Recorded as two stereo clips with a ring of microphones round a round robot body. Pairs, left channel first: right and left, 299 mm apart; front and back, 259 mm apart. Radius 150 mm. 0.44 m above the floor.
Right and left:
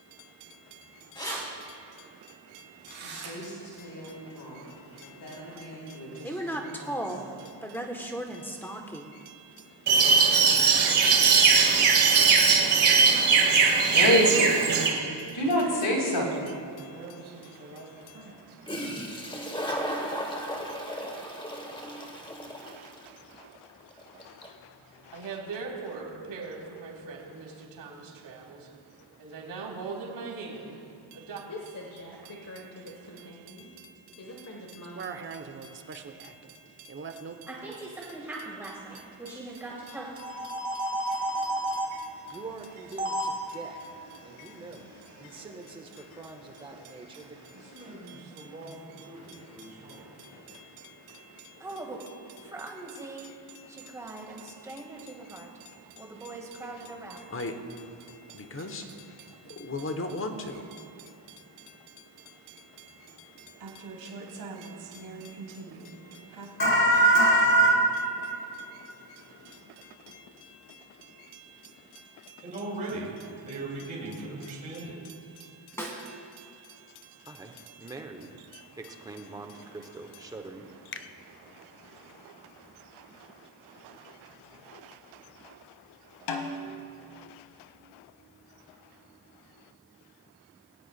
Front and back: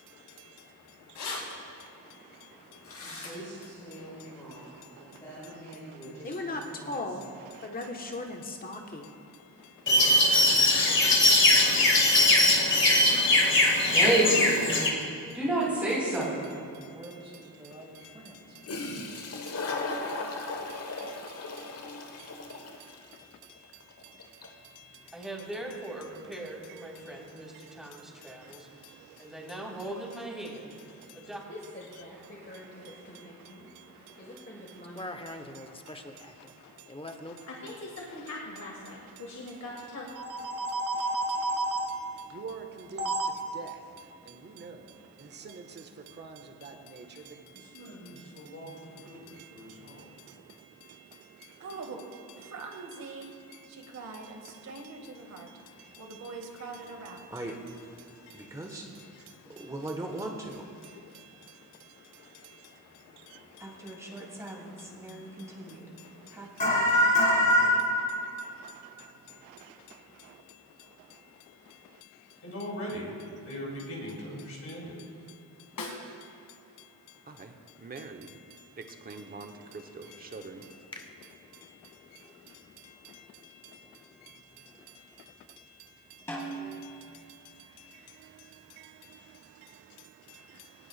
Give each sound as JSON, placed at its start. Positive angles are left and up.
{"t": 1.1, "sound": "keys jangling", "azimuth_deg": -15, "distance_m": 2.5}
{"t": 3.0, "sound": "a woman speaking", "azimuth_deg": -80, "distance_m": 3.5}
{"t": 6.2, "sound": "a woman speaking", "azimuth_deg": -10, "distance_m": 1.1}
{"t": 9.9, "sound": "a bird", "azimuth_deg": 35, "distance_m": 1.8}
{"t": 13.9, "sound": "a woman speaking", "azimuth_deg": -95, "distance_m": 3.0}
{"t": 16.9, "sound": "a man speaking", "azimuth_deg": 110, "distance_m": 2.5}
{"t": 18.7, "sound": "a toilet flushing", "azimuth_deg": -20, "distance_m": 1.3}
{"t": 25.1, "sound": "a woman speaking", "azimuth_deg": 90, "distance_m": 3.5}
{"t": 31.5, "sound": "a woman speaking", "azimuth_deg": -55, "distance_m": 1.4}
{"t": 34.8, "sound": "a man speaking", "azimuth_deg": 60, "distance_m": 1.0}
{"t": 37.5, "sound": "a woman speaking", "azimuth_deg": 10, "distance_m": 1.8}
{"t": 40.1, "sound": "a phone ringing", "azimuth_deg": 150, "distance_m": 1.4}
{"t": 42.3, "sound": "a man speaking", "azimuth_deg": 155, "distance_m": 1.3}
{"t": 47.5, "sound": "a man speaking", "azimuth_deg": 30, "distance_m": 3.5}
{"t": 51.6, "sound": "a woman speaking", "azimuth_deg": 170, "distance_m": 1.9}
{"t": 57.3, "sound": "a man speaking", "azimuth_deg": -105, "distance_m": 1.1}
{"t": 63.6, "sound": "a woman speaking", "azimuth_deg": 100, "distance_m": 2.5}
{"t": 66.6, "sound": "an alarm", "azimuth_deg": -50, "distance_m": 3.0}
{"t": 72.4, "sound": "a man speaking", "azimuth_deg": 25, "distance_m": 4.0}
{"t": 75.8, "sound": "a snare drum", "azimuth_deg": -10, "distance_m": 1.9}
{"t": 77.3, "sound": "a man speaking", "azimuth_deg": 160, "distance_m": 0.9}
{"t": 80.9, "sound": "a finger snap", "azimuth_deg": -65, "distance_m": 0.6}
{"t": 86.3, "sound": "a snare drum", "azimuth_deg": -80, "distance_m": 1.6}